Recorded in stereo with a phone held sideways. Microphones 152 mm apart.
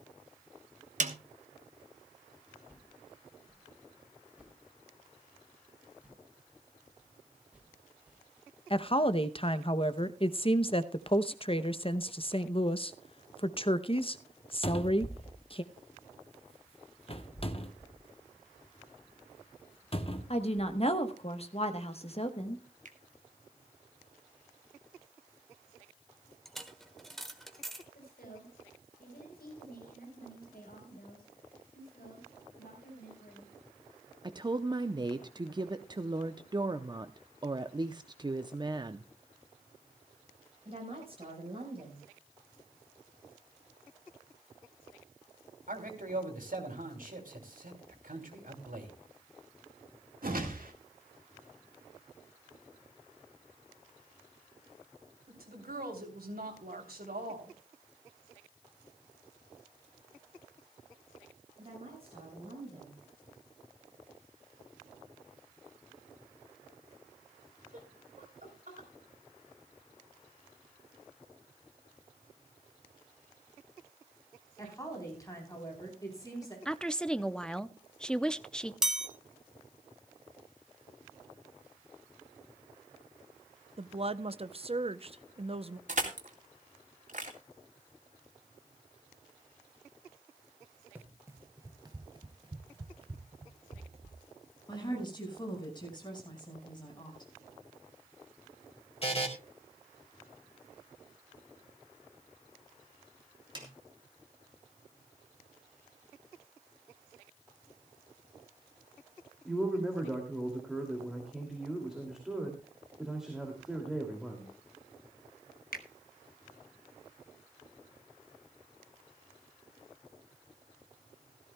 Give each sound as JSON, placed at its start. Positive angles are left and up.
{"t": 1.0, "sound": "a snare drum", "side_deg": -55, "distance_m": 1.0}
{"t": 2.7, "sound": "a whoosh", "side_deg": -10, "distance_m": 4.5}
{"t": 8.7, "sound": "a woman speaking", "side_deg": 35, "distance_m": 0.7}
{"t": 14.6, "sound": "a cupboard door", "side_deg": 40, "distance_m": 0.9}
{"t": 20.3, "sound": "a woman speaking", "side_deg": 40, "distance_m": 1.1}
{"t": 22.9, "sound": "a finger snap", "side_deg": -55, "distance_m": 1.5}
{"t": 26.4, "sound": "a dropped coin", "side_deg": 0, "distance_m": 1.3}
{"t": 27.9, "sound": "a woman speaking", "side_deg": 70, "distance_m": 6.0}
{"t": 34.2, "sound": "a woman speaking", "side_deg": -30, "distance_m": 0.6}
{"t": 40.6, "sound": "a woman speaking", "side_deg": -40, "distance_m": 4.5}
{"t": 45.7, "sound": "a man speaking", "side_deg": -65, "distance_m": 3.0}
{"t": 50.2, "sound": "a whoosh", "side_deg": -70, "distance_m": 1.8}
{"t": 55.3, "sound": "a woman speaking", "side_deg": -80, "distance_m": 3.0}
{"t": 61.6, "sound": "a woman speaking", "side_deg": -40, "distance_m": 6.0}
{"t": 67.7, "sound": "laughter", "side_deg": -60, "distance_m": 4.5}
{"t": 74.6, "sound": "a woman speaking", "side_deg": 20, "distance_m": 3.5}
{"t": 76.7, "sound": "a woman speaking", "side_deg": 5, "distance_m": 0.6}
{"t": 78.8, "sound": "a chime", "side_deg": -5, "distance_m": 1.2}
{"t": 83.8, "sound": "a woman speaking", "side_deg": -40, "distance_m": 0.6}
{"t": 85.9, "sound": "crushing", "side_deg": -60, "distance_m": 2.5}
{"t": 91.0, "sound": "running footsteps", "side_deg": -15, "distance_m": 1.3}
{"t": 94.7, "sound": "a woman speaking", "side_deg": 30, "distance_m": 5.5}
{"t": 99.0, "sound": "a buzzer", "side_deg": 40, "distance_m": 2.5}
{"t": 103.5, "sound": "a snare drum", "side_deg": -30, "distance_m": 3.0}
{"t": 109.5, "sound": "a man speaking", "side_deg": -5, "distance_m": 2.5}
{"t": 115.7, "sound": "a finger snap", "side_deg": 70, "distance_m": 1.0}